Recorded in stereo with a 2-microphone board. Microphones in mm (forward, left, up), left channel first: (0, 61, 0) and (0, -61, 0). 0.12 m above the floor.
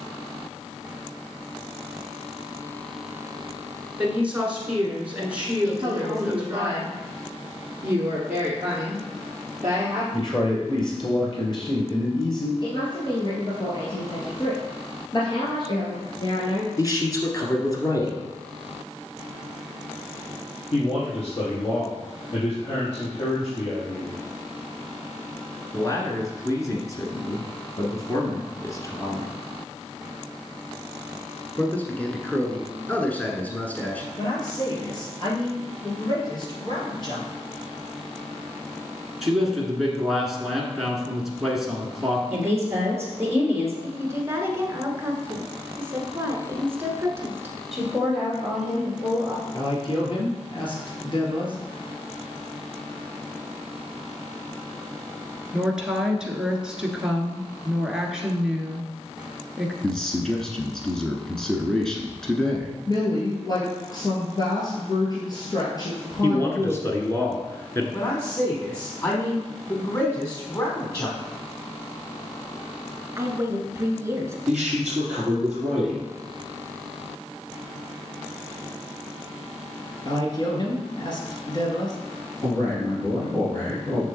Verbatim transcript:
Then he saw spears and shields. He told her to try. You were very funny. But I have... He tried at least to lock your receipt in an easy... It must have been written before eighteen thirty-three. But how much evidence is there on it? These sheets were covered with writing. He wanted to study law, and his parents encouraged the idea. The latter is pleasing, certainly, but the former is charming. Porthos began to curl the other side of his mustache. When I say this, I mean the greatest ground jump. She lifted the big glass lamp down from its place on the clock. In these birds, the Indians... If you do that again, I'll come to you. He said quietly and still protested. She poured out on him the full offer. Shall I kill him? Asked Dedalus. Nor tied to earths to come, nor action new. His suggestions deserve consideration today. Mainly, like some vast virgin stretch of... He wanted to study law. And when I say this, I mean the greatest round jump. I have waited three years. These sheets were covered with writing. Shall I kill him? Asked Dedalus. All right, my boy. All right. All right.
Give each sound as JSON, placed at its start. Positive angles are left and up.
{"t": 4.0, "sound": "a woman speaking", "side_deg": -10, "distance_m": 1.7}
{"t": 5.6, "sound": "a woman speaking", "side_deg": -15, "distance_m": 2.5}
{"t": 10.1, "sound": "a man speaking", "side_deg": 40, "distance_m": 2.5}
{"t": 12.6, "sound": "a woman speaking", "side_deg": 45, "distance_m": 1.8}
{"t": 16.8, "sound": "a man speaking", "side_deg": 30, "distance_m": 1.6}
{"t": 20.7, "sound": "a man speaking", "side_deg": 60, "distance_m": 3.0}
{"t": 25.7, "sound": "a man speaking", "side_deg": 30, "distance_m": 1.6}
{"t": 31.6, "sound": "a man speaking", "side_deg": 15, "distance_m": 1.2}
{"t": 34.2, "sound": "a man speaking", "side_deg": 35, "distance_m": 3.0}
{"t": 39.2, "sound": "a man speaking", "side_deg": 0, "distance_m": 1.6}
{"t": 42.3, "sound": "a woman speaking", "side_deg": -20, "distance_m": 3.0}
{"t": 43.8, "sound": "a woman speaking", "side_deg": -20, "distance_m": 1.3}
{"t": 47.7, "sound": "a woman speaking", "side_deg": 0, "distance_m": 4.0}
{"t": 49.5, "sound": "a man speaking", "side_deg": 45, "distance_m": 2.5}
{"t": 55.5, "sound": "a woman speaking", "side_deg": -5, "distance_m": 1.4}
{"t": 59.8, "sound": "a man speaking", "side_deg": 5, "distance_m": 1.1}
{"t": 62.9, "sound": "a woman speaking", "side_deg": 35, "distance_m": 2.0}
{"t": 66.2, "sound": "a man speaking", "side_deg": 25, "distance_m": 1.3}
{"t": 67.9, "sound": "a man speaking", "side_deg": 35, "distance_m": 3.0}
{"t": 73.2, "sound": "a woman speaking", "side_deg": -25, "distance_m": 1.1}
{"t": 74.5, "sound": "a man speaking", "side_deg": 0, "distance_m": 3.5}
{"t": 80.0, "sound": "a man speaking", "side_deg": 40, "distance_m": 1.8}
{"t": 82.4, "sound": "a man speaking", "side_deg": 30, "distance_m": 3.0}